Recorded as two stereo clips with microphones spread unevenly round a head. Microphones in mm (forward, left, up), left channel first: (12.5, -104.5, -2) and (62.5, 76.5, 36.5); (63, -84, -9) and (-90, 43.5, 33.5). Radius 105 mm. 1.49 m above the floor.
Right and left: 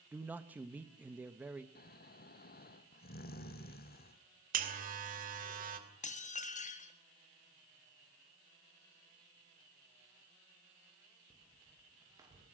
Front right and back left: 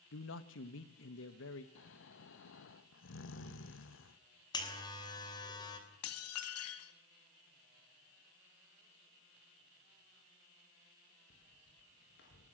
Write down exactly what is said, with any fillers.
Do not you meet in their very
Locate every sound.
0.1 s a man speaking: 5° right, 1.4 m
1.8 s snoring: 65° right, 1.3 m
4.5 s a buzzer: 35° left, 3 m
6.0 s dishes clattering: 50° right, 1.9 m
11.3 s footsteps: straight ahead, 6 m; by 12.4 s 5° left, 7 m